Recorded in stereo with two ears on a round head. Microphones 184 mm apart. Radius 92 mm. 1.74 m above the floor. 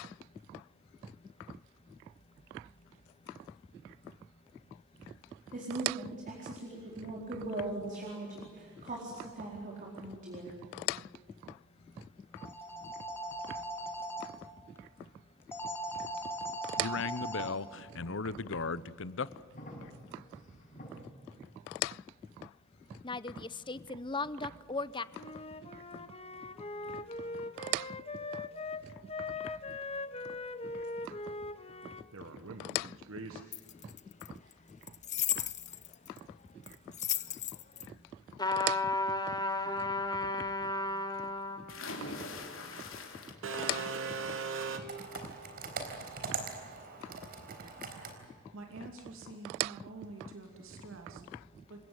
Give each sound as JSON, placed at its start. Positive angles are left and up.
{"t": 5.5, "sound": "a woman speaking", "side_deg": -40, "distance_m": 4.5}
{"t": 12.4, "sound": "a phone ringing", "side_deg": 10, "distance_m": 2.5}
{"t": 16.8, "sound": "a man speaking", "side_deg": 65, "distance_m": 0.7}
{"t": 19.5, "sound": "a crack", "side_deg": 40, "distance_m": 7.0}
{"t": 23.0, "sound": "a woman speaking", "side_deg": 25, "distance_m": 0.6}
{"t": 25.2, "sound": "a flute", "side_deg": 30, "distance_m": 1.1}
{"t": 32.1, "sound": "a man speaking", "side_deg": -70, "distance_m": 1.6}
{"t": 33.5, "sound": "keys jangling", "side_deg": 35, "distance_m": 0.8}
{"t": 38.4, "sound": "a trumpet", "side_deg": 20, "distance_m": 2.0}
{"t": 41.7, "sound": "a splash", "side_deg": 70, "distance_m": 3.5}
{"t": 43.4, "sound": "a blender", "side_deg": -70, "distance_m": 2.5}
{"t": 44.9, "sound": "typing on a keyboard", "side_deg": -45, "distance_m": 4.0}
{"t": 48.5, "sound": "a woman speaking", "side_deg": -70, "distance_m": 3.0}